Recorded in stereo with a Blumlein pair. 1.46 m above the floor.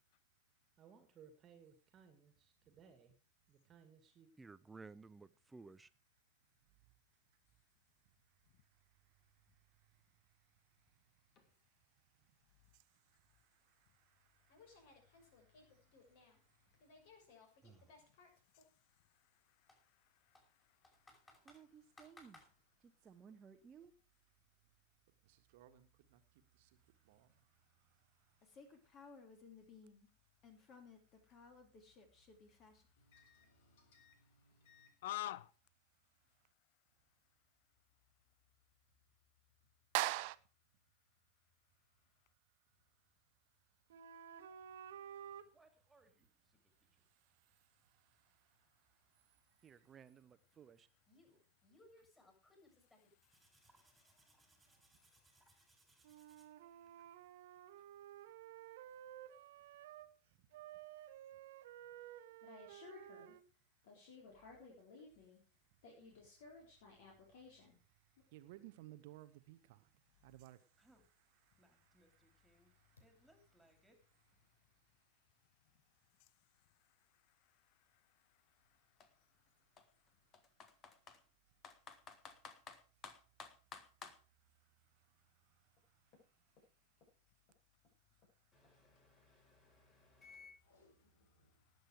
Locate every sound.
0.8 s a man speaking: 25° right, 2 m
4.4 s a man speaking: 10° right, 0.5 m
11.3 s a cupboard door: 35° left, 3 m
14.5 s a woman speaking: 50° left, 6.5 m
17.6 s breathing: 20° right, 2 m
19.7 s typing on a keyboard: 15° left, 5.5 m
21.4 s a woman speaking: 20° right, 1.2 m
25.1 s a man speaking: 50° right, 1.7 m
28.4 s a woman speaking: 35° left, 3 m
33.0 s a microwave: 55° left, 3.5 m
35.0 s a scream: 55° left, 0.6 m
40.0 s a clap: 45° right, 0.6 m
43.9 s a flute: 60° right, 1.4 m
45.5 s a man speaking: 10° right, 3 m
49.6 s a man speaking: 20° right, 1.0 m
51.1 s a woman speaking: 15° left, 7 m
53.2 s cutlery clinking: 5° right, 3.5 m
56.0 s a flute: 55° right, 0.9 m
62.4 s a woman speaking: 55° left, 4 m
68.3 s a man speaking: 50° right, 0.8 m
70.8 s a woman speaking: straight ahead, 4 m
73.0 s a thud: 70° left, 3 m
79.0 s typing on a keyboard: 30° left, 1.7 m
85.8 s knocking: 40° left, 7 m
88.5 s a microwave: 25° left, 6.5 m
90.6 s tape being pulled: 65° left, 7 m